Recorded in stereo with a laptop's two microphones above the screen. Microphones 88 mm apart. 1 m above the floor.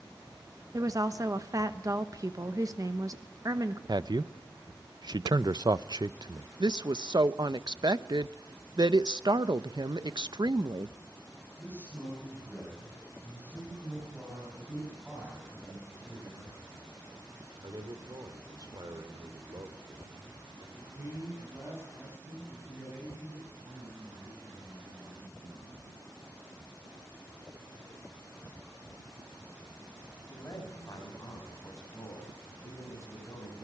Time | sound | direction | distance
0.7 | a woman speaking | 40° right (ahead or behind) | 1.0 m
3.9 | a man speaking | 55° right (ahead or behind) | 0.6 m
6.6 | a woman speaking | 55° right (ahead or behind) | 0.8 m
11.6 | a man speaking | 20° right (ahead or behind) | 7 m
17.6 | a man speaking | 55° right (ahead or behind) | 3 m
20.8 | a man speaking | 30° right (ahead or behind) | 8.5 m
23.5 | a man speaking | 80° right | 7.5 m
30.3 | a man speaking | 40° left (ahead or behind) | 6 m